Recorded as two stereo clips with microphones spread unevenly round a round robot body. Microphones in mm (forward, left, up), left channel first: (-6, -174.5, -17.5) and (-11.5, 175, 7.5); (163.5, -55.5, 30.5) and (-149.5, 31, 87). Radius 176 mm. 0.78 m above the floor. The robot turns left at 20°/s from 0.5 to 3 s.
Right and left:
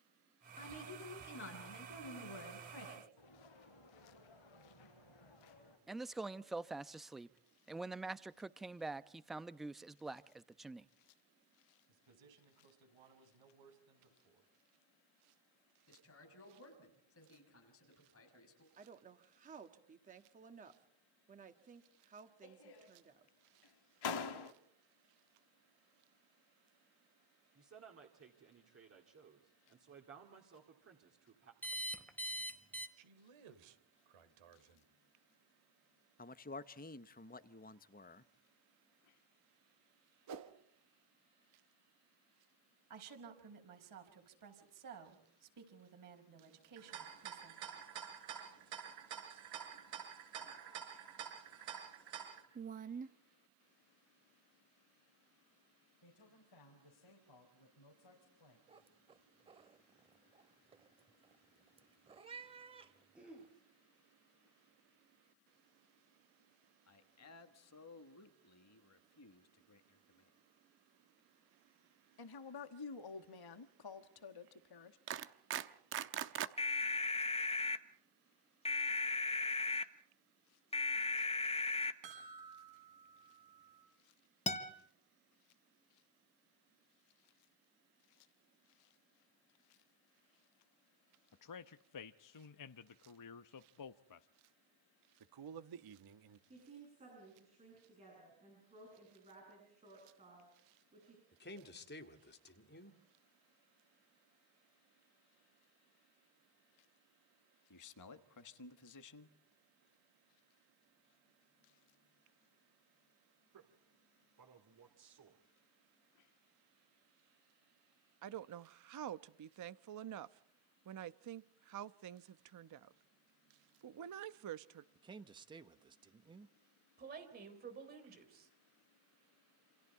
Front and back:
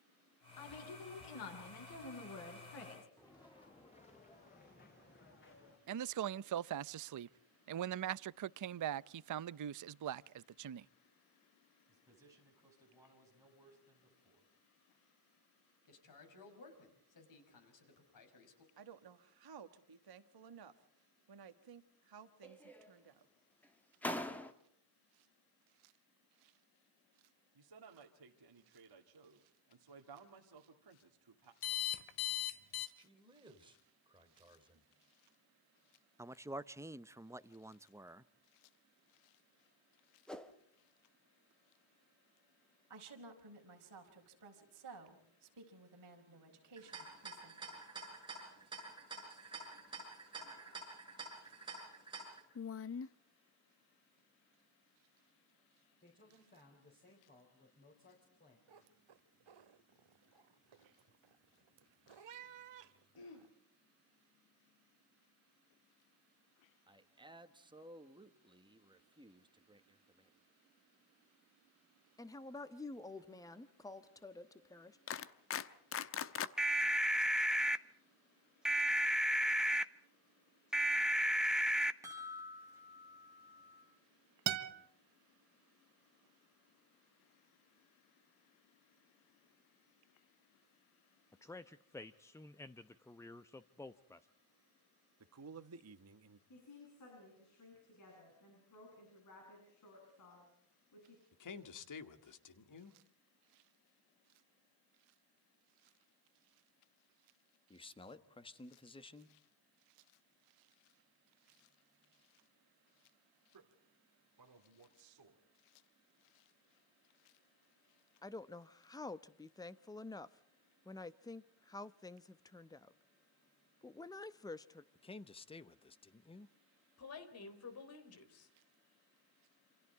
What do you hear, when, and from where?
0.6 s a woman speaking: 15° right, 8.5 m; by 3.1 s 65° right, 8.5 m
3.2 s footsteps: 100° right, 4 m; by 5.8 s 70° right, 5 m
5.9 s a man speaking: 175° right, 0.5 m
11.9 s a man speaking: 85° left, 5.5 m
15.9 s a man speaking: 35° right, 6 m
18.8 s a woman speaking: 160° left, 1.7 m
22.4 s a door slam: 95° right, 1.5 m
27.6 s a man speaking: 145° left, 2.5 m
31.6 s an alarm clock: 5° right, 1.4 m
33.0 s a man speaking: 85° left, 2.5 m
36.2 s a man speaking: 105° right, 0.6 m
40.3 s a whoosh: 65° left, 1.5 m
42.9 s a woman speaking: 130° left, 5 m
46.8 s a rattle: 90° left, 6.5 m
52.5 s a woman speaking: 20° left, 0.8 m
56.0 s a man speaking: 75° right, 4 m
58.7 s a cat meowing: 165° left, 1.2 m
63.1 s throat clearing: 5° left, 5.5 m
66.9 s a man speaking: 115° right, 1.5 m
72.2 s a woman speaking: 90° right, 1.1 m
75.1 s a clap: 35° left, 0.9 m
76.6 s an alarm: 85° right, 0.8 m
82.0 s a chime: 80° left, 5.5 m
84.5 s a guitar: 160° right, 1.3 m
91.3 s a man speaking: 90° right, 0.6 m
95.2 s a man speaking: 115° left, 1.0 m
96.5 s a woman speaking: 20° left, 8 m
101.3 s a man speaking: 30° right, 1.9 m
107.7 s a man speaking: 80° right, 1.4 m
113.5 s a man speaking: 125° left, 2.5 m
118.2 s a woman speaking: 55° left, 0.7 m
125.0 s a man speaking: 20° left, 0.8 m
127.0 s a woman speaking: 25° left, 3.5 m